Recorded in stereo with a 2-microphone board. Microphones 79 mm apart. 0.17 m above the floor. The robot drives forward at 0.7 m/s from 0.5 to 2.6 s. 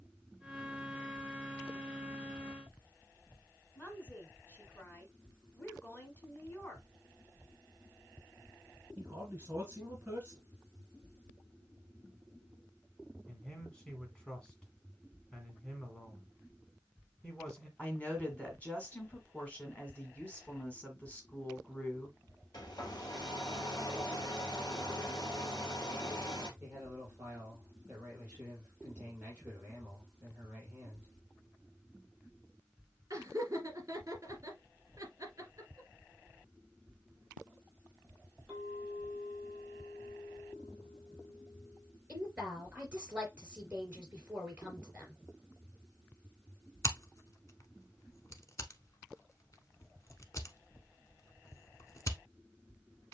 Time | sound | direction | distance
3.8 | a woman speaking | 30° left (ahead or behind) | 1.2 m
9.0 | a man speaking | 25° right (ahead or behind) | 2.0 m
13.3 | a man speaking | 10° left (ahead or behind) | 1.6 m
17.8 | a woman speaking | 20° left (ahead or behind) | 1.7 m
22.5 | a hair dryer | 60° left (ahead or behind) | 1.8 m
26.6 | a man speaking | 25° right (ahead or behind) | 3.5 m
33.1 | laughter | 45° right (ahead or behind) | 1.6 m
38.5 | a clink | 25° right (ahead or behind) | 4.5 m
42.1 | a woman speaking | 20° right (ahead or behind) | 3 m
46.8 | scissors | 45° left (ahead or behind) | 0.8 m